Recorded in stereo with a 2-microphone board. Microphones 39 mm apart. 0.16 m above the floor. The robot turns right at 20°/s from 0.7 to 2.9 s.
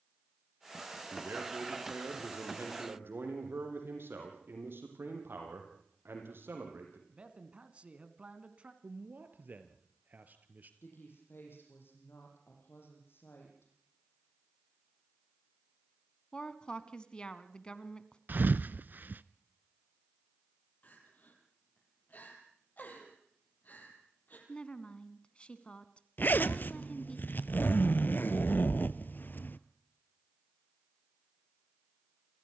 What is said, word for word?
He therefore declared his intention of joining her with himself in the supreme power and to celebrate the Beth and Patsy have planned a trip. From what, then? Asked Mister Dicky's face was not a pleasant sight. Four o'clock is the hour. The government... Never mind, she thought. I'll let him be.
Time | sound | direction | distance
1.1 | a man speaking | 130° right | 6 m
7.1 | a man speaking | 30° right (ahead or behind) | 1.8 m
8.8 | a man speaking | 50° right (ahead or behind) | 2.5 m
10.8 | a woman speaking | 80° left | 5.5 m
16.3 | a woman speaking | 25° left (ahead or behind) | 1.2 m
18.3 | a thud | 60° right (ahead or behind) | 0.6 m
20.8 | crying | 50° left (ahead or behind) | 4.5 m
24.5 | a woman speaking | 30° left (ahead or behind) | 1.2 m
26.2 | a zipper | 60° left (ahead or behind) | 0.7 m